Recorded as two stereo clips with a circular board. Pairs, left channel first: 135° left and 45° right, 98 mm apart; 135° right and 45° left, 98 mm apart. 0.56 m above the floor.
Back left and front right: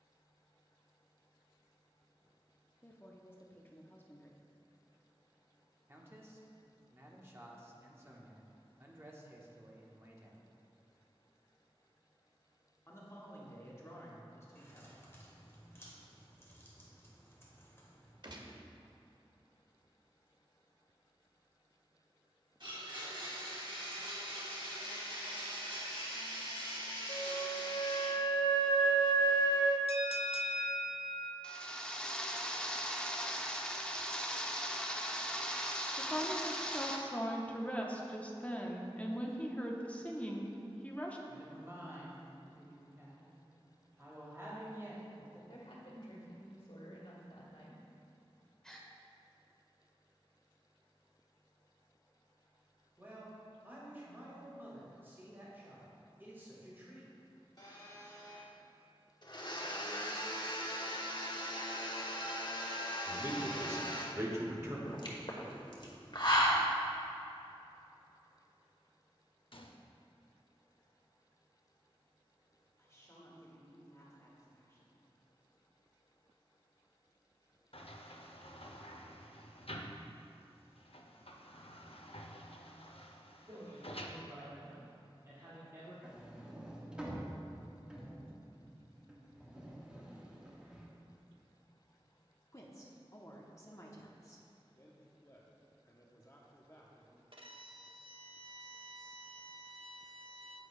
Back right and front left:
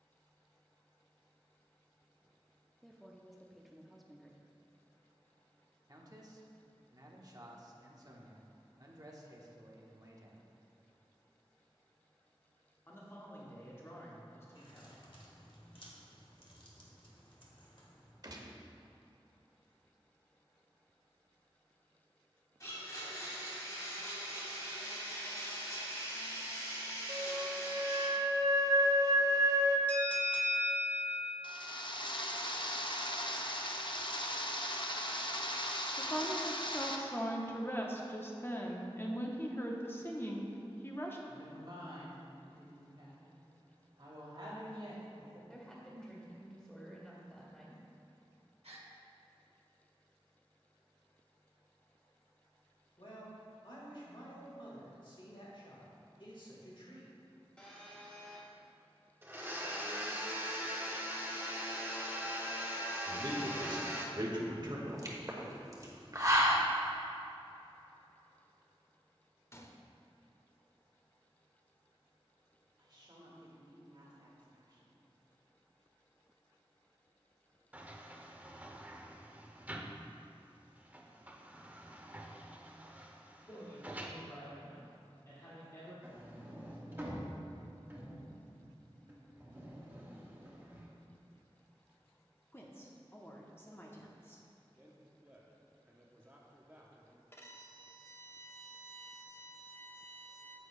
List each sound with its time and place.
2.8 s a woman speaking: 135° left, 0.6 m
5.9 s a man speaking: 10° left, 1.0 m
12.9 s a man speaking: straight behind, 1.3 m
14.6 s keys jangling: 160° right, 1.3 m
18.2 s a gunshot: 5° right, 0.8 m
22.6 s a blender: 80° right, 2.5 m
27.1 s a flute: 100° left, 0.7 m
29.9 s a bell: 150° left, 0.6 m
31.4 s a drill: 145° right, 0.6 m
36.0 s a woman speaking: 165° right, 0.8 m
41.3 s a woman speaking: 15° left, 2.5 m
45.5 s a woman speaking: 145° left, 1.9 m
48.6 s a gasp: 50° left, 0.8 m
53.0 s a man speaking: 110° right, 2.5 m
57.6 s a phone buzzing: 150° left, 1.5 m
59.2 s a blender: 110° left, 0.9 m
63.1 s a man speaking: 10° left, 1.4 m
64.9 s a pop: 100° left, 1.1 m
69.5 s a gunshot: 165° left, 0.6 m
72.8 s a woman speaking: 80° left, 1.7 m
77.7 s a sliding door: 120° left, 0.6 m
83.5 s a man speaking: 90° right, 1.7 m
86.0 s a sliding door: 20° left, 1.1 m
92.5 s a woman speaking: 175° left, 0.8 m
94.8 s a man speaking: 100° left, 0.7 m
97.3 s a violin: 70° right, 0.6 m